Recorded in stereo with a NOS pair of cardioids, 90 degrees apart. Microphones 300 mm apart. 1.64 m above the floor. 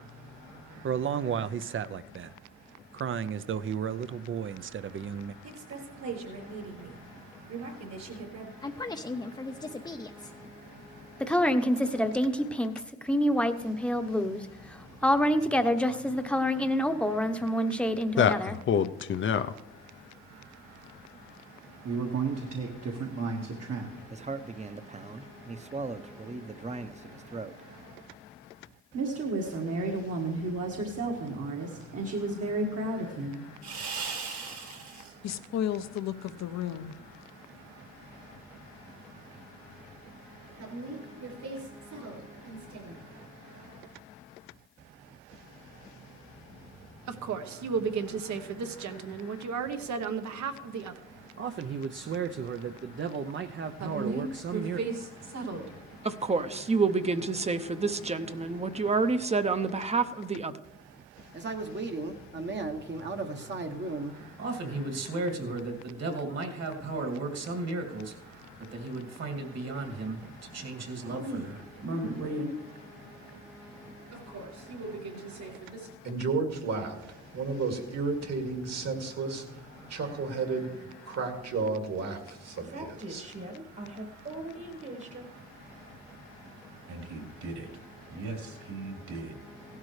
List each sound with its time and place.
0.8 s a man speaking: 40° right, 0.6 m
5.4 s a woman speaking: 65° right, 5 m
8.6 s a woman speaking: 15° left, 0.6 m
11.2 s a woman speaking: 5° left, 0.9 m
18.2 s a man speaking: 40° left, 0.6 m
21.9 s a man speaking: 60° right, 1.7 m
24.1 s a man speaking: 20° right, 0.8 m
28.9 s a woman speaking: 55° right, 1.8 m
33.6 s sawing: 70° right, 6.5 m
35.2 s a woman speaking: 65° left, 0.8 m
40.6 s a woman speaking: 65° right, 5.5 m
47.1 s a woman speaking: 70° right, 1.2 m
51.4 s a man speaking: 40° right, 0.6 m
53.8 s a woman speaking: 60° right, 2.5 m
56.0 s a woman speaking: 20° right, 0.8 m
61.3 s a man speaking: 35° right, 1.1 m
64.4 s a man speaking: 55° right, 2.5 m
71.0 s a woman speaking: 60° right, 2.5 m
74.1 s a woman speaking: 65° right, 5.5 m
76.0 s a man speaking: 60° right, 2.5 m
82.6 s a woman speaking: 40° right, 1.6 m
86.9 s a man speaking: 65° right, 3.5 m